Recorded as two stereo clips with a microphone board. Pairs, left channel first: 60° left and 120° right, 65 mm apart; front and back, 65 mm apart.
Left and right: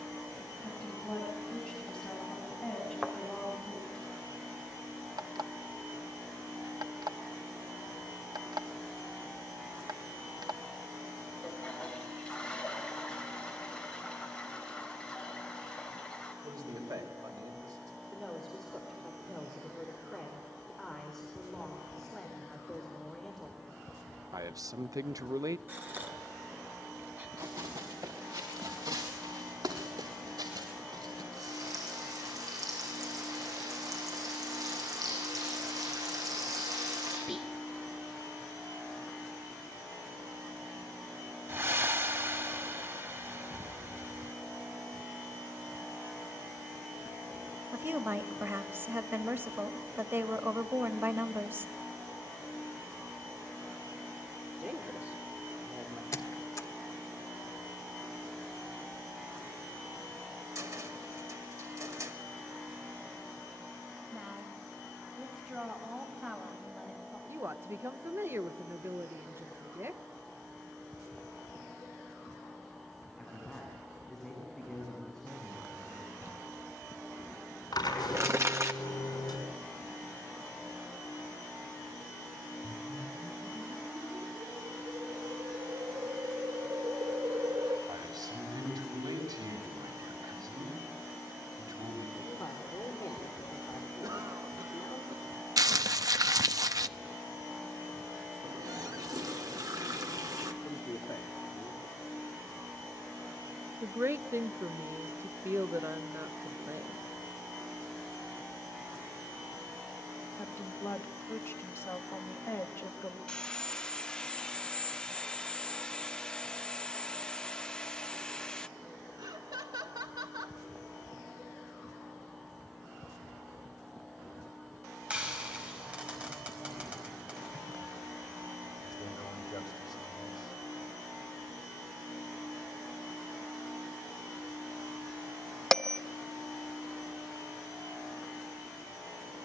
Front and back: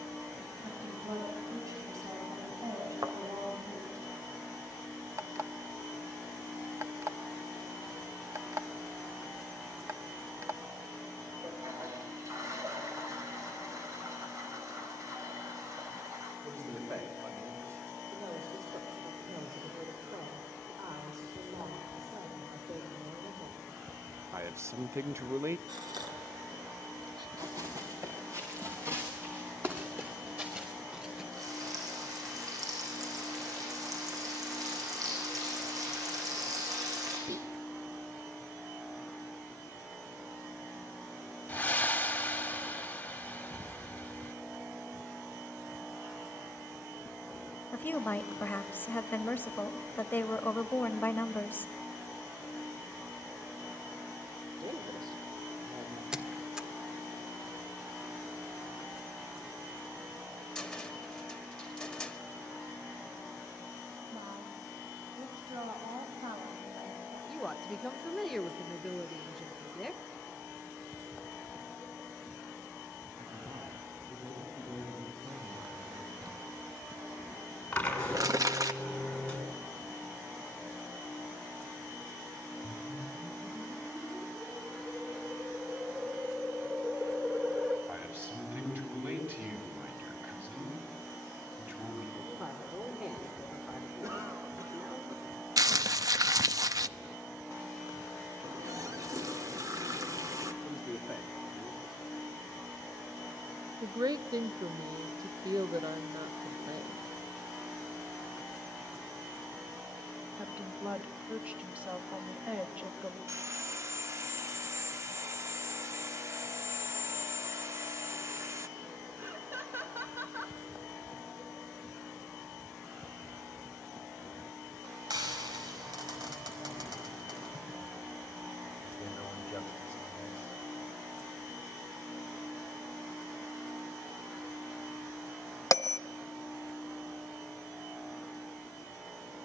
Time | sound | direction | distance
0.6 | a woman speaking | 140° left | 7 m
3.0 | a thud | 160° left | 2.5 m
5.2 | an alarm clock | 135° right | 1.1 m
11.4 | a toilet flushing | 140° left | 5 m
16.4 | a man speaking | 135° right | 5.5 m
18.1 | a man speaking | 145° left | 4.5 m
24.3 | a man speaking | 140° right | 0.5 m
25.7 | a gasp | straight behind | 4 m
27.4 | running footsteps | 150° right | 5.5 m
31.3 | frying | 150° right | 10 m
37.3 | whispering | 160° left | 1.1 m
41.5 | breathing | 70° right | 1.7 m
47.7 | a woman speaking | 60° right | 1.5 m
54.6 | a man speaking | 175° left | 3 m
56.1 | a squeak | 100° left | 1.5 m
60.5 | a cupboard door | 80° right | 2 m
64.1 | a woman speaking | 165° left | 5.5 m
67.3 | a woman speaking | 90° right | 1.0 m
73.2 | a man speaking | 145° left | 8 m
76.2 | crumpling | 160° right | 1.7 m
77.7 | a drill | 70° left | 6 m
82.6 | a whoosh | 110° right | 4 m
87.9 | a man speaking | 120° right | 7.5 m
92.2 | a man speaking | 100° left | 3.5 m
94.0 | a cough | 145° right | 5.5 m
95.6 | crumpling | 150° right | 0.8 m
98.4 | a running tap | 145° right | 1.8 m
100.6 | a man speaking | 95° left | 2 m
103.8 | a woman speaking | 170° right | 0.8 m
110.4 | a woman speaking | 110° left | 1.7 m
113.3 | sawing | 140° left | 0.9 m
119.2 | laughter | 125° right | 3.5 m
125.1 | frying | 170° left | 5.5 m
128.8 | a man speaking | 65° left | 4.5 m
135.7 | a bell | 20° right | 0.8 m